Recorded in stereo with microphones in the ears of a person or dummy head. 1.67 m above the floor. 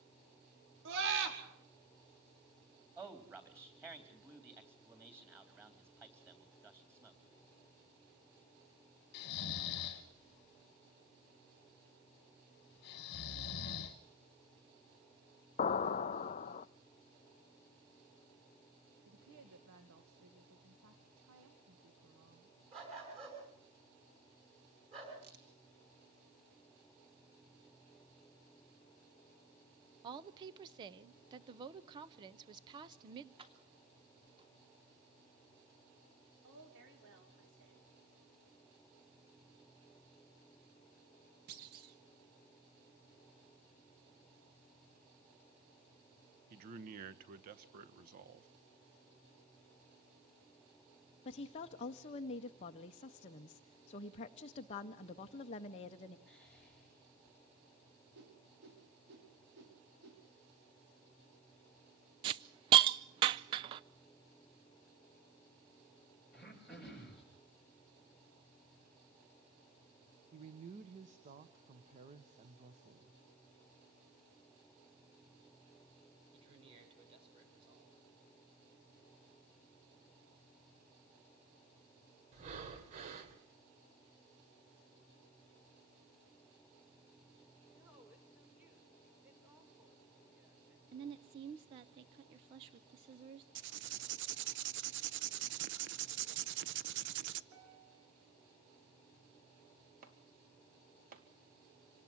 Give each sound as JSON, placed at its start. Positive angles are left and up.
{"t": 0.8, "sound": "a scream", "side_deg": -60, "distance_m": 5.0}
{"t": 3.0, "sound": "a man speaking", "side_deg": -15, "distance_m": 3.5}
{"t": 9.1, "sound": "snoring", "side_deg": 60, "distance_m": 1.6}
{"t": 15.6, "sound": "an explosion", "side_deg": 40, "distance_m": 0.5}
{"t": 19.1, "sound": "a woman speaking", "side_deg": -75, "distance_m": 2.0}
{"t": 22.7, "sound": "a dog barking", "side_deg": -35, "distance_m": 7.0}
{"t": 25.2, "sound": "a crack", "side_deg": -50, "distance_m": 3.5}
{"t": 30.0, "sound": "a woman speaking", "side_deg": -25, "distance_m": 1.0}
{"t": 33.4, "sound": "keys jangling", "side_deg": -25, "distance_m": 1.8}
{"t": 36.4, "sound": "a woman speaking", "side_deg": -70, "distance_m": 5.5}
{"t": 41.5, "sound": "a clunk", "side_deg": -45, "distance_m": 1.3}
{"t": 46.5, "sound": "a man speaking", "side_deg": -45, "distance_m": 1.2}
{"t": 51.2, "sound": "a woman speaking", "side_deg": 30, "distance_m": 0.7}
{"t": 56.3, "sound": "whispering", "side_deg": -5, "distance_m": 6.0}
{"t": 58.1, "sound": "a whoosh", "side_deg": -55, "distance_m": 4.5}
{"t": 62.2, "sound": "a hiss", "side_deg": -20, "distance_m": 0.5}
{"t": 66.3, "sound": "throat clearing", "side_deg": 0, "distance_m": 7.0}
{"t": 70.3, "sound": "a man speaking", "side_deg": -40, "distance_m": 1.3}
{"t": 76.3, "sound": "a man speaking", "side_deg": -30, "distance_m": 6.0}
{"t": 82.3, "sound": "breathing", "side_deg": -35, "distance_m": 2.5}
{"t": 87.7, "sound": "a woman speaking", "side_deg": -5, "distance_m": 6.0}
{"t": 90.9, "sound": "a woman speaking", "side_deg": -15, "distance_m": 0.6}
{"t": 93.5, "sound": "writing", "side_deg": -60, "distance_m": 0.6}
{"t": 97.5, "sound": "a piano", "side_deg": -70, "distance_m": 4.5}
{"t": 100.0, "sound": "chopping", "side_deg": -45, "distance_m": 1.8}